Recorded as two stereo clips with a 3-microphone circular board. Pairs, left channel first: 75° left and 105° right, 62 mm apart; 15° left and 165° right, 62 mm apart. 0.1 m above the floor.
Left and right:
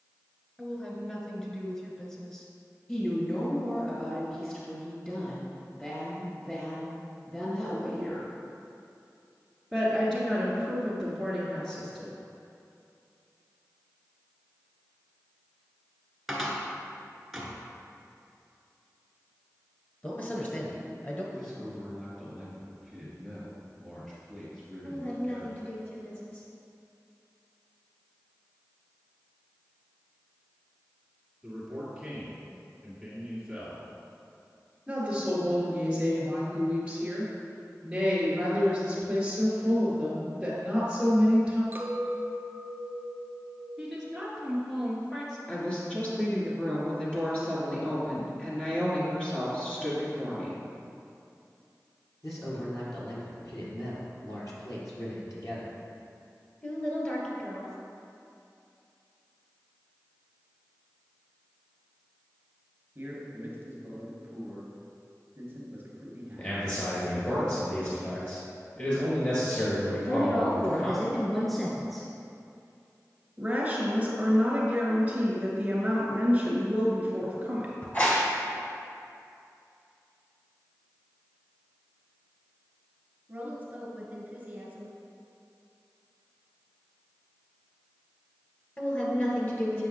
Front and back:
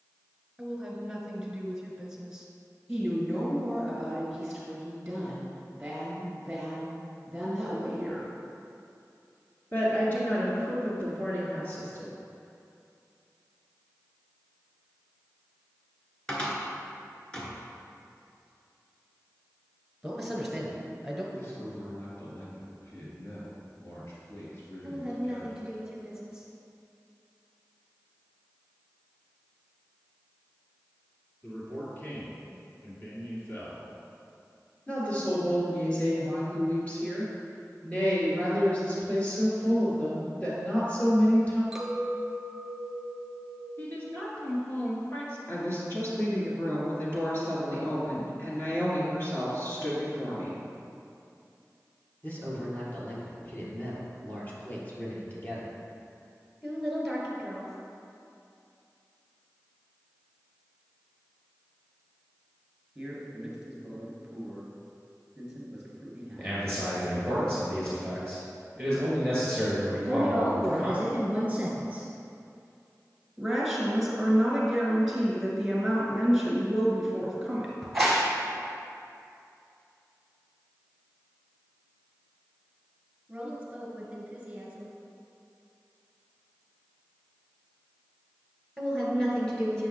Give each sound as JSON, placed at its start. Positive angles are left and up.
{"t": 0.6, "sound": "a woman speaking", "azimuth_deg": 135, "distance_m": 1.1}
{"t": 2.9, "sound": "a woman speaking", "azimuth_deg": 100, "distance_m": 1.6}
{"t": 9.7, "sound": "a woman speaking", "azimuth_deg": -5, "distance_m": 2.0}
{"t": 16.3, "sound": "a cupboard door", "azimuth_deg": -25, "distance_m": 1.1}
{"t": 20.0, "sound": "a man speaking", "azimuth_deg": 110, "distance_m": 1.4}
{"t": 21.3, "sound": "a man speaking", "azimuth_deg": -10, "distance_m": 2.0}
{"t": 24.8, "sound": "a woman speaking", "azimuth_deg": 120, "distance_m": 2.0}
{"t": 31.4, "sound": "a man speaking", "azimuth_deg": -25, "distance_m": 2.0}
{"t": 34.9, "sound": "a woman speaking", "azimuth_deg": -40, "distance_m": 2.0}
{"t": 41.7, "sound": "a clink", "azimuth_deg": -90, "distance_m": 0.8}
{"t": 43.8, "sound": "a woman speaking", "azimuth_deg": -20, "distance_m": 1.8}
{"t": 45.5, "sound": "a woman speaking", "azimuth_deg": 20, "distance_m": 1.9}
{"t": 52.2, "sound": "a man speaking", "azimuth_deg": 70, "distance_m": 1.9}
{"t": 56.6, "sound": "a woman speaking", "azimuth_deg": 105, "distance_m": 1.3}
{"t": 63.0, "sound": "a man speaking", "azimuth_deg": -85, "distance_m": 1.7}
{"t": 66.4, "sound": "a man speaking", "azimuth_deg": 95, "distance_m": 1.8}
{"t": 69.9, "sound": "a woman speaking", "azimuth_deg": 150, "distance_m": 1.4}
{"t": 73.4, "sound": "a woman speaking", "azimuth_deg": -85, "distance_m": 1.4}
{"t": 77.8, "sound": "a crack", "azimuth_deg": 105, "distance_m": 1.6}
{"t": 83.3, "sound": "a woman speaking", "azimuth_deg": -125, "distance_m": 1.1}
{"t": 88.8, "sound": "a woman speaking", "azimuth_deg": 85, "distance_m": 1.7}